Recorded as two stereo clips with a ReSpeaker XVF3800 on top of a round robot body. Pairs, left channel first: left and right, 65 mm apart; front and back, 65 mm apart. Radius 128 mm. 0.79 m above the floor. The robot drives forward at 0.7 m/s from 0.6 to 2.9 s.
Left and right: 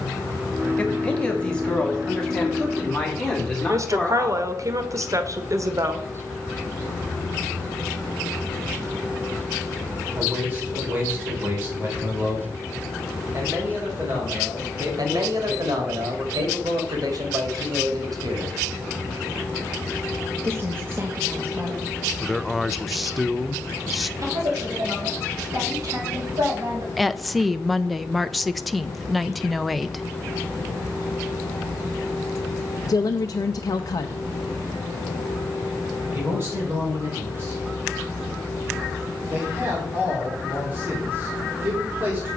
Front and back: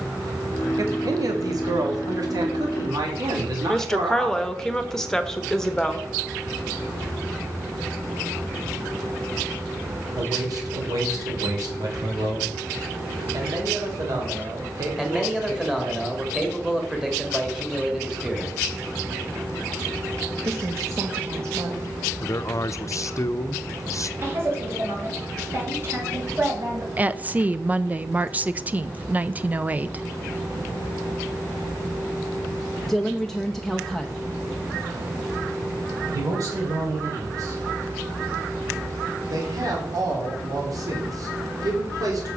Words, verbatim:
If any of these girls understand quickly, my end is not Mister Carlyle came up the steps with Isabel. A waste, a waste, a waste, my Twinblood. And many other phenomena, and many other phenomena were capable of prediction by accumulated experience. This is exactly what I thought. Their eyes were still. At sea, Monday, March sixteenth, nineteen oh eight. Dylan returned to Calcutta. He won't stay long in Egypt. They have all long since given place to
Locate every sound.
0.8 s a man speaking: 160° left, 1.7 m; by 4.4 s 170° left, 3 m
3.7 s a woman speaking: 80° right, 1.3 m
10.2 s a man speaking: 155° right, 3.5 m
13.3 s a man speaking: 150° right, 4 m
15.0 s a man speaking: 100° right, 2.5 m
20.4 s a woman speaking: 140° right, 1.4 m
22.2 s a man speaking: straight ahead, 0.8 m
24.2 s a woman speaking: 130° right, 4.5 m
27.0 s a woman speaking: straight behind, 0.6 m
32.8 s a woman speaking: 90° left, 0.6 m
36.1 s a man speaking: 150° right, 5 m
39.3 s a man speaking: 150° right, 2 m